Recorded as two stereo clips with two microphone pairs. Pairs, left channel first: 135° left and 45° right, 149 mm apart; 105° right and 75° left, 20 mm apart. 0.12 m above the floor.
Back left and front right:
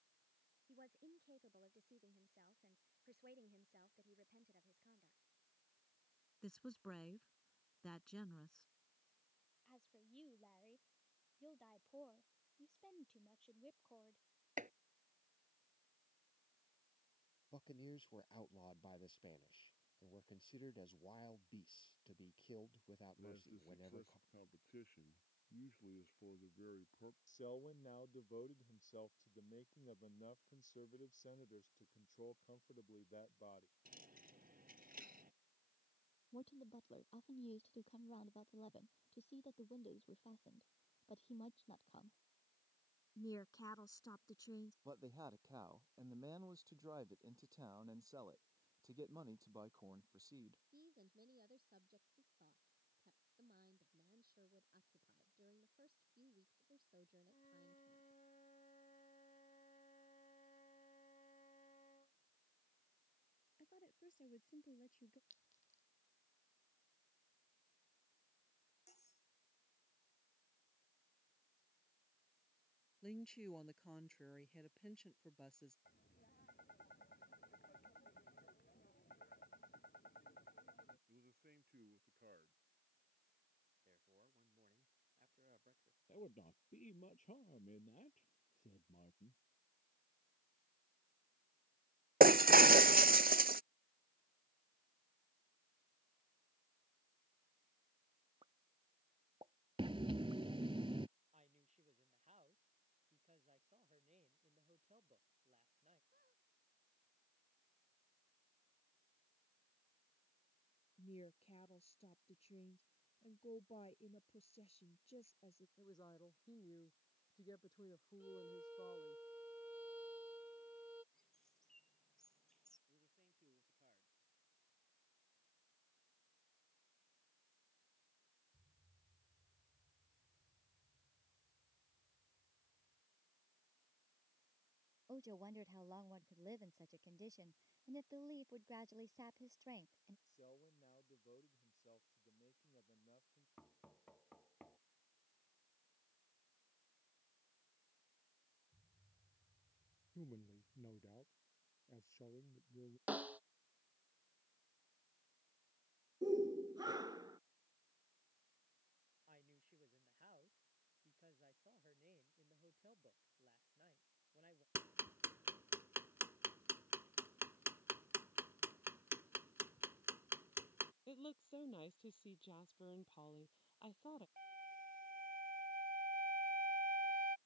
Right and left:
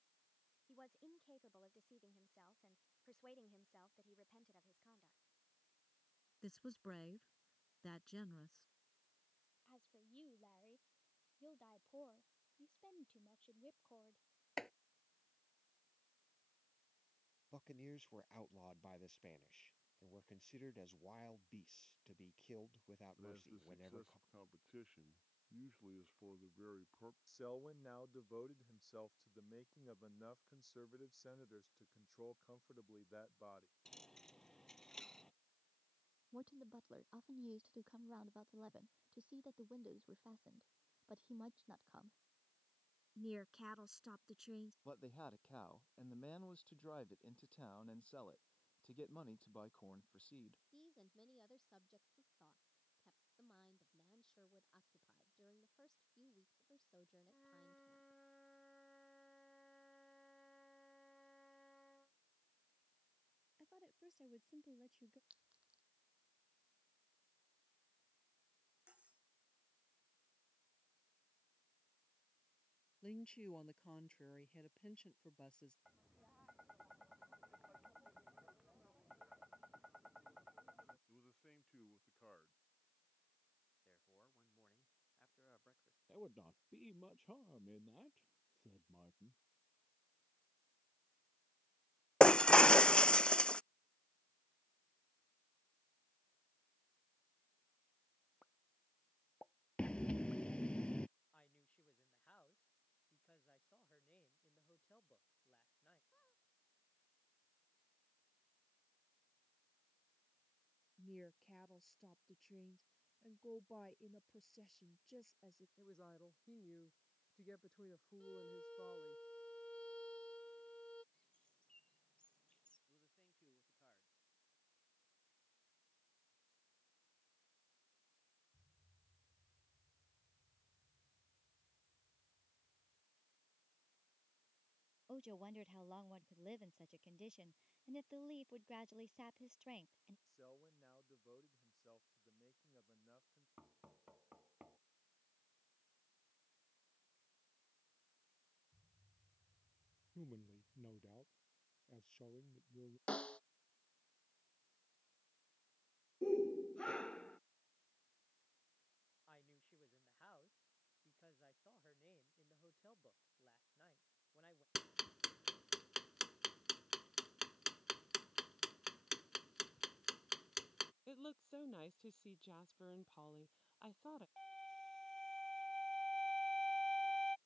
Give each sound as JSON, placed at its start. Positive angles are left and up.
{"t": 0.7, "sound": "a woman speaking", "azimuth_deg": -45}
{"t": 6.4, "sound": "a woman speaking", "azimuth_deg": -145}
{"t": 9.7, "sound": "a woman speaking", "azimuth_deg": -140}
{"t": 14.6, "sound": "chopping", "azimuth_deg": -40}
{"t": 17.5, "sound": "a man speaking", "azimuth_deg": -170}
{"t": 23.2, "sound": "a man speaking", "azimuth_deg": 135}
{"t": 27.3, "sound": "a man speaking", "azimuth_deg": 170}
{"t": 33.9, "sound": "a dropped coin", "azimuth_deg": -45}
{"t": 36.3, "sound": "a woman speaking", "azimuth_deg": 85}
{"t": 43.2, "sound": "a woman speaking", "azimuth_deg": 110}
{"t": 44.9, "sound": "a man speaking", "azimuth_deg": -110}
{"t": 50.7, "sound": "a woman speaking", "azimuth_deg": -45}
{"t": 57.3, "sound": "a flute", "azimuth_deg": 175}
{"t": 63.6, "sound": "a woman speaking", "azimuth_deg": 145}
{"t": 65.3, "sound": "a clink", "azimuth_deg": 95}
{"t": 68.9, "sound": "cutlery clinking", "azimuth_deg": 90}
{"t": 73.0, "sound": "a woman speaking", "azimuth_deg": -140}
{"t": 75.8, "sound": "tapping", "azimuth_deg": 140}
{"t": 81.1, "sound": "a man speaking", "azimuth_deg": -35}
{"t": 83.8, "sound": "a man speaking", "azimuth_deg": -75}
{"t": 86.1, "sound": "a man speaking", "azimuth_deg": 160}
{"t": 92.2, "sound": "breaking glass", "azimuth_deg": -70}
{"t": 98.4, "sound": "a pop", "azimuth_deg": -95}
{"t": 99.8, "sound": "breathing", "azimuth_deg": -100}
{"t": 101.3, "sound": "a woman speaking", "azimuth_deg": -90}
{"t": 106.1, "sound": "a squeak", "azimuth_deg": -70}
{"t": 111.0, "sound": "a woman speaking", "azimuth_deg": 175}
{"t": 115.8, "sound": "a woman speaking", "azimuth_deg": -160}
{"t": 118.2, "sound": "a violin", "azimuth_deg": -125}
{"t": 121.1, "sound": "a bird", "azimuth_deg": -140}
{"t": 122.9, "sound": "a man speaking", "azimuth_deg": -80}
{"t": 128.5, "sound": "an explosion", "azimuth_deg": -15}
{"t": 135.1, "sound": "a woman speaking", "azimuth_deg": 20}
{"t": 140.3, "sound": "a man speaking", "azimuth_deg": 175}
{"t": 143.6, "sound": "knocking", "azimuth_deg": 50}
{"t": 148.7, "sound": "an explosion", "azimuth_deg": -110}
{"t": 150.2, "sound": "a man speaking", "azimuth_deg": -155}
{"t": 153.1, "sound": "a snare drum", "azimuth_deg": -125}
{"t": 156.2, "sound": "a shout", "azimuth_deg": -100}
{"t": 159.3, "sound": "a woman speaking", "azimuth_deg": -75}
{"t": 164.8, "sound": "ticking", "azimuth_deg": 10}
{"t": 171.1, "sound": "a woman speaking", "azimuth_deg": -170}
{"t": 174.4, "sound": "a flute", "azimuth_deg": -40}